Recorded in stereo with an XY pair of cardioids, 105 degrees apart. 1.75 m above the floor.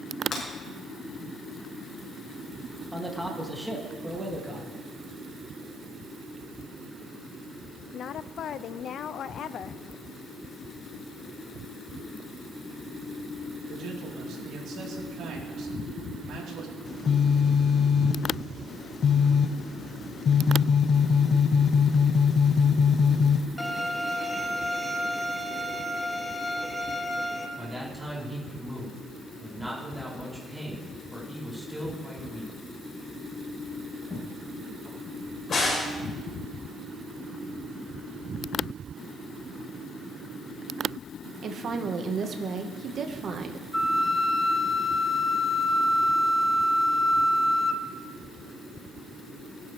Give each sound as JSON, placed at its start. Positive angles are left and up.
{"t": 0.3, "sound": "breaking glass", "azimuth_deg": 50, "distance_m": 5.0}
{"t": 2.9, "sound": "a man speaking", "azimuth_deg": -5, "distance_m": 3.0}
{"t": 7.9, "sound": "a woman speaking", "azimuth_deg": 60, "distance_m": 0.7}
{"t": 13.7, "sound": "a man speaking", "azimuth_deg": -70, "distance_m": 4.5}
{"t": 16.9, "sound": "a phone buzzing", "azimuth_deg": 45, "distance_m": 0.8}
{"t": 23.6, "sound": "a violin", "azimuth_deg": 10, "distance_m": 2.0}
{"t": 27.6, "sound": "a man speaking", "azimuth_deg": -10, "distance_m": 7.5}
{"t": 34.1, "sound": "footsteps", "azimuth_deg": 15, "distance_m": 7.5}
{"t": 35.5, "sound": "a crack", "azimuth_deg": 40, "distance_m": 6.5}
{"t": 41.4, "sound": "a woman speaking", "azimuth_deg": -55, "distance_m": 1.8}
{"t": 43.7, "sound": "a flute", "azimuth_deg": 5, "distance_m": 1.3}